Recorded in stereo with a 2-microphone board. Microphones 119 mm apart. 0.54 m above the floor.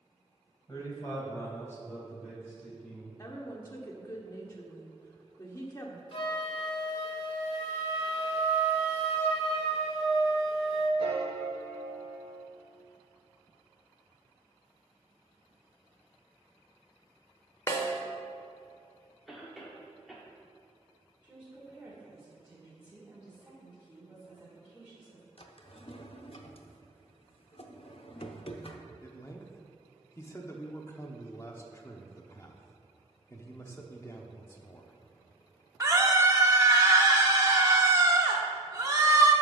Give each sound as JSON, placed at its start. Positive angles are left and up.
{"t": 0.7, "sound": "a man speaking", "side_deg": 35, "distance_m": 2.5}
{"t": 3.2, "sound": "a woman speaking", "side_deg": 30, "distance_m": 1.1}
{"t": 6.1, "sound": "a flute", "side_deg": 50, "distance_m": 1.3}
{"t": 11.0, "sound": "a piano", "side_deg": -60, "distance_m": 1.6}
{"t": 17.7, "sound": "a snare drum", "side_deg": 25, "distance_m": 1.0}
{"t": 19.3, "sound": "a cough", "side_deg": 0, "distance_m": 0.9}
{"t": 21.2, "sound": "a woman speaking", "side_deg": -15, "distance_m": 1.8}
{"t": 25.4, "sound": "a drawer", "side_deg": 55, "distance_m": 0.6}
{"t": 29.0, "sound": "a man speaking", "side_deg": 25, "distance_m": 0.8}
{"t": 35.8, "sound": "a scream", "side_deg": -30, "distance_m": 1.2}